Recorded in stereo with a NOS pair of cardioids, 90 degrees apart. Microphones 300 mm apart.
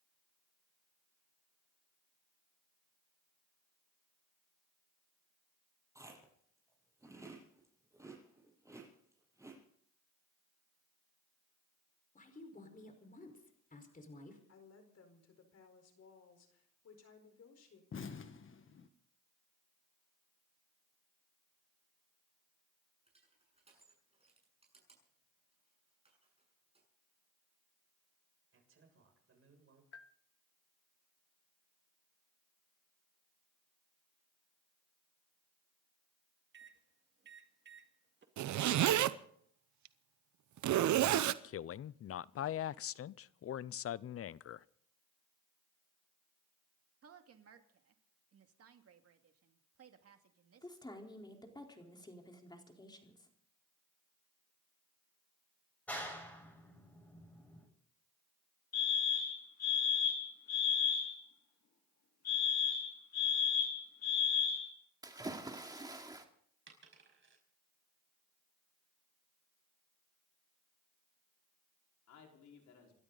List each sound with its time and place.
6.0 s chewing: 10° right, 7 m
12.2 s a woman speaking: 25° left, 5 m
14.5 s a woman speaking: 55° left, 4.5 m
17.9 s an explosion: 40° left, 1.6 m
23.1 s crushing: 20° right, 7.5 m
28.5 s a man speaking: 45° right, 7 m
29.9 s a bell: 55° left, 1.1 m
36.5 s a microwave: 35° right, 2 m
38.4 s a zipper: 70° right, 0.9 m
41.4 s a man speaking: 50° left, 0.6 m
47.0 s a woman speaking: 50° right, 2.5 m
50.6 s a woman speaking: 15° left, 4 m
55.9 s a clap: 5° left, 7.5 m
58.7 s a fire alarm: 60° left, 5.5 m
65.0 s a splash: 15° right, 2.5 m
66.7 s a dropped coin: 40° right, 5.5 m
72.1 s a man speaking: 65° left, 5 m